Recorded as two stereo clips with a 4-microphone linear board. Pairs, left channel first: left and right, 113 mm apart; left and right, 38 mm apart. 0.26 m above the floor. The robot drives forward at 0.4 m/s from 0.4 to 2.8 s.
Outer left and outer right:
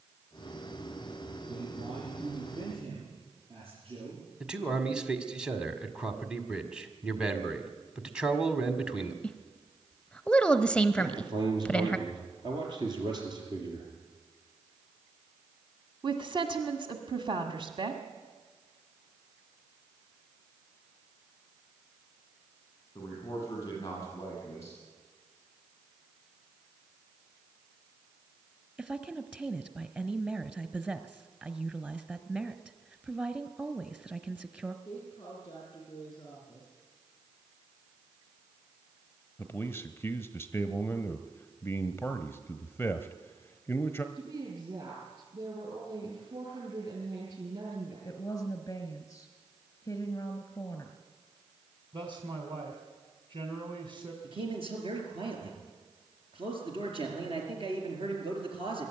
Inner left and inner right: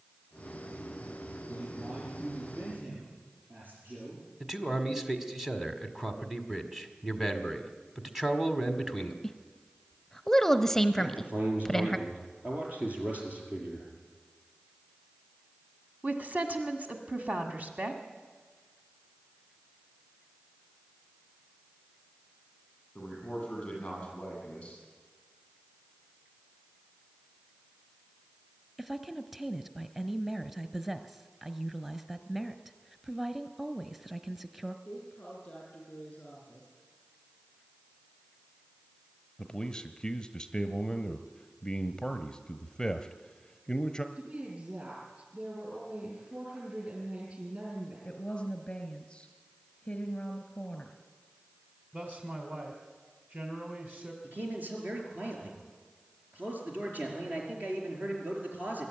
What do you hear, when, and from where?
1.5 s a man speaking: 60° right (ahead or behind), 8 m; by 4.2 s 55° right (ahead or behind), 8.5 m
4.4 s a man speaking: 5° right (ahead or behind), 1.8 m
9.2 s a woman speaking: 10° left (ahead or behind), 0.9 m
11.0 s a man speaking: 40° right (ahead or behind), 5.5 m
16.0 s a woman speaking: 45° right (ahead or behind), 1.7 m
22.9 s a man speaking: 25° left (ahead or behind), 10 m
28.8 s a woman speaking: 10° right (ahead or behind), 1.2 m
34.9 s a woman speaking: 35° left (ahead or behind), 8.5 m
39.4 s a man speaking: 20° left (ahead or behind), 1.3 m
44.1 s a woman speaking: 45° right (ahead or behind), 5.5 m
48.0 s a woman speaking: 30° left (ahead or behind), 1.7 m
51.9 s a man speaking: 45° right (ahead or behind), 2 m
54.2 s a man speaking: 50° right (ahead or behind), 5 m